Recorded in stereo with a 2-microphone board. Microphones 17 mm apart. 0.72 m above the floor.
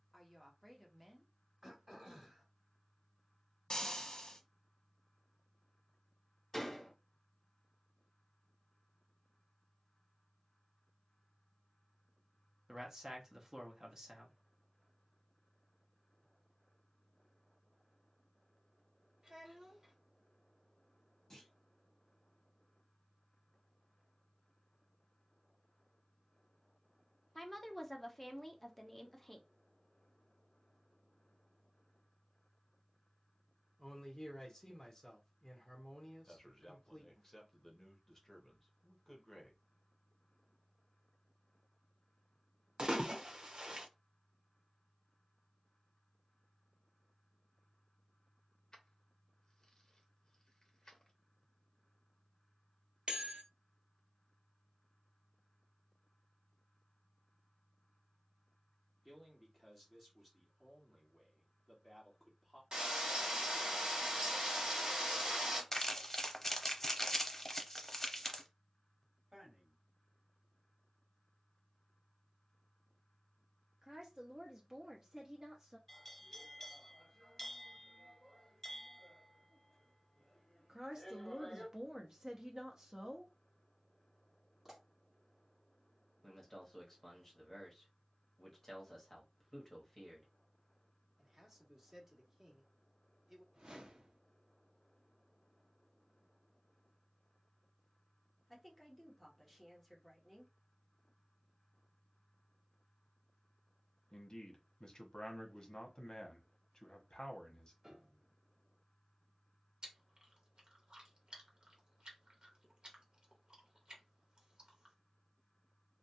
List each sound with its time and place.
0.1 s a woman speaking: centre (ahead or behind), 0.8 m
1.6 s throat clearing: 25° right (ahead or behind), 1.2 m
3.7 s frying: 50° left (ahead or behind), 0.8 m
6.5 s a door slam: 10° left (ahead or behind), 1.0 m
12.7 s a man speaking: 35° right (ahead or behind), 0.7 m
19.2 s a child speaking: 55° right (ahead or behind), 0.7 m
21.3 s a clunk: 20° left (ahead or behind), 1.2 m
27.4 s a woman speaking: 10° left (ahead or behind), 0.6 m
33.8 s a man speaking: 15° left (ahead or behind), 0.7 m
36.3 s a man speaking: 20° left (ahead or behind), 0.8 m
42.8 s a splash: 60° right (ahead or behind), 0.6 m
48.7 s keys jangling: 35° left (ahead or behind), 0.7 m
53.1 s a bell: 85° right, 0.5 m
59.0 s a man speaking: 10° right (ahead or behind), 1.3 m
62.7 s frying: 70° right (ahead or behind), 1.3 m
65.7 s crumpling: 25° left (ahead or behind), 0.5 m
69.3 s a man speaking: 30° right (ahead or behind), 1.4 m
73.8 s a woman speaking: 25° right (ahead or behind), 1.0 m
75.9 s a bell: 20° left (ahead or behind), 0.6 m
80.7 s a woman speaking: 35° right (ahead or behind), 0.6 m
84.7 s a pop: 25° right (ahead or behind), 1.4 m
86.2 s a man speaking: 15° left (ahead or behind), 1.0 m
91.2 s a man speaking: 30° right (ahead or behind), 1.0 m
93.5 s a whoosh: 75° right (ahead or behind), 0.6 m
98.5 s a woman speaking: 5° left (ahead or behind), 0.9 m
104.1 s a man speaking: 45° left (ahead or behind), 0.8 m
107.8 s a piano: 35° right (ahead or behind), 0.8 m
109.8 s chewing: 55° right (ahead or behind), 0.8 m